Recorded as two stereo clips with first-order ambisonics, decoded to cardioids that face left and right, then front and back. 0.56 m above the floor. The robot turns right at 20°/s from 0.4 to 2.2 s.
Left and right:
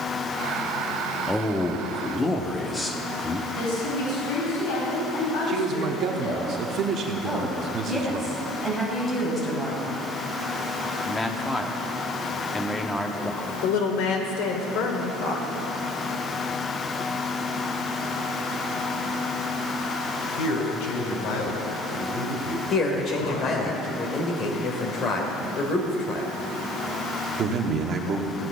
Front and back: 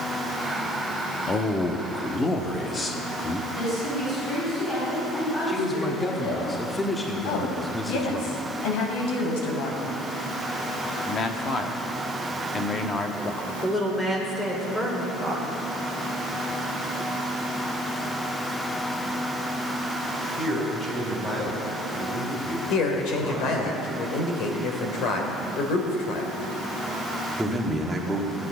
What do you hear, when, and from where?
1.3 s a man speaking: 15° left, 0.9 m; by 3.4 s 35° left, 0.9 m
3.5 s a woman speaking: 70° left, 4.5 m
5.5 s a man speaking: 75° right, 1.0 m
7.2 s a woman speaking: 5° left, 3 m
11.1 s a man speaking: 15° left, 0.9 m
13.6 s a woman speaking: 80° left, 2 m
20.4 s a man speaking: 80° left, 4 m
22.7 s a man speaking: 30° left, 2 m
27.4 s a man speaking: 105° right, 1.2 m